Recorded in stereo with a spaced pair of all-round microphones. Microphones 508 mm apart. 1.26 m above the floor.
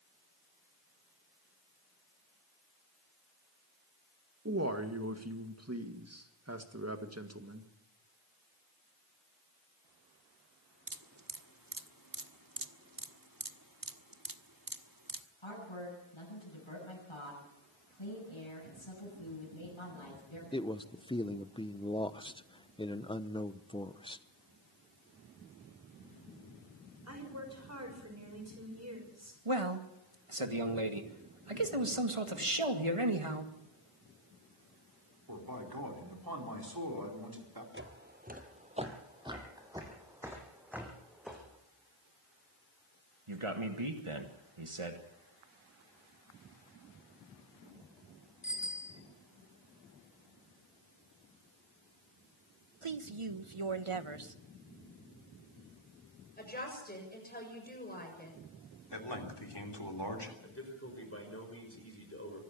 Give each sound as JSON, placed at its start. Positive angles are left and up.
{"t": 4.5, "sound": "a man speaking", "side_deg": -30, "distance_m": 1.9}
{"t": 10.9, "sound": "dripping", "side_deg": -40, "distance_m": 1.2}
{"t": 15.4, "sound": "a woman speaking", "side_deg": 65, "distance_m": 8.5}
{"t": 20.5, "sound": "a man speaking", "side_deg": 10, "distance_m": 0.8}
{"t": 27.1, "sound": "a woman speaking", "side_deg": -30, "distance_m": 6.0}
{"t": 29.4, "sound": "a man speaking", "side_deg": -80, "distance_m": 2.0}
{"t": 35.3, "sound": "a man speaking", "side_deg": -45, "distance_m": 4.5}
{"t": 37.7, "sound": "footsteps", "side_deg": -20, "distance_m": 1.7}
{"t": 43.3, "sound": "a man speaking", "side_deg": -75, "distance_m": 1.7}
{"t": 48.4, "sound": "a bicycle bell", "side_deg": 70, "distance_m": 9.0}
{"t": 52.8, "sound": "a woman speaking", "side_deg": -75, "distance_m": 1.1}
{"t": 56.4, "sound": "a woman speaking", "side_deg": 20, "distance_m": 6.5}
{"t": 58.9, "sound": "a man speaking", "side_deg": 50, "distance_m": 3.5}
{"t": 60.4, "sound": "a man speaking", "side_deg": 25, "distance_m": 5.5}